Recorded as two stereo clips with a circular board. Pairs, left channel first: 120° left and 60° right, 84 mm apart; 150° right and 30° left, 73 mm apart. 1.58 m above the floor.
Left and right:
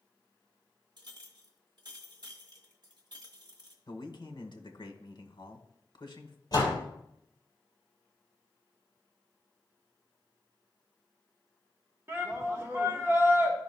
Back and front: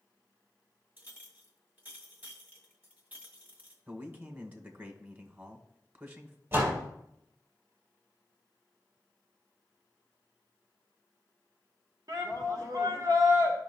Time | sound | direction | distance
1.0 | a clink | 35° right | 1.6 m
3.9 | a man speaking | 90° left | 1.6 m
6.5 | a door slam | 85° left | 4.5 m
12.1 | a shout | straight ahead | 1.7 m